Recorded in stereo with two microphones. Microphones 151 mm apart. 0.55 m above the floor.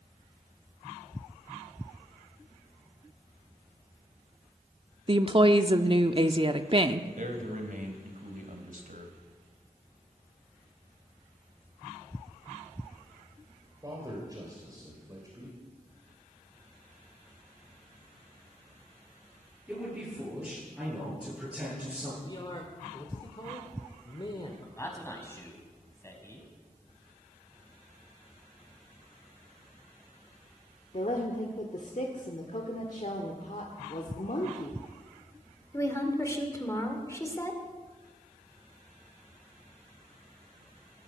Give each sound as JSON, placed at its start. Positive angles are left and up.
{"t": 5.1, "sound": "a woman speaking", "side_deg": -35, "distance_m": 0.7}
{"t": 7.2, "sound": "a man speaking", "side_deg": -65, "distance_m": 2.5}
{"t": 13.8, "sound": "a man speaking", "side_deg": -25, "distance_m": 3.0}
{"t": 19.7, "sound": "a man speaking", "side_deg": -10, "distance_m": 10.0}
{"t": 22.2, "sound": "a man speaking", "side_deg": 30, "distance_m": 1.3}
{"t": 24.8, "sound": "a man speaking", "side_deg": 20, "distance_m": 3.5}
{"t": 30.9, "sound": "a woman speaking", "side_deg": 55, "distance_m": 1.3}
{"t": 35.7, "sound": "a woman speaking", "side_deg": 20, "distance_m": 2.0}